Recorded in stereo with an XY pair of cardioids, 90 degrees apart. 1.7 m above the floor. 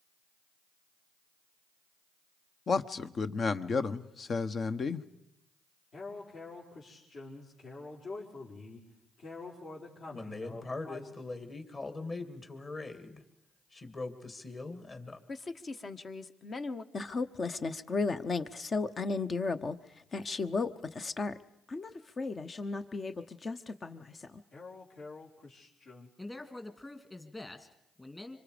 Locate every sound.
2.7 s a man speaking: 50° left, 1.1 m
5.9 s a man speaking: 60° left, 4.5 m
10.1 s a man speaking: 35° left, 2.5 m
15.3 s a woman speaking: 40° left, 1.3 m
16.9 s a woman speaking: 40° left, 1.1 m
21.7 s a woman speaking: 35° left, 0.9 m
24.5 s a man speaking: 70° left, 4.5 m
26.2 s a man speaking: 20° left, 2.5 m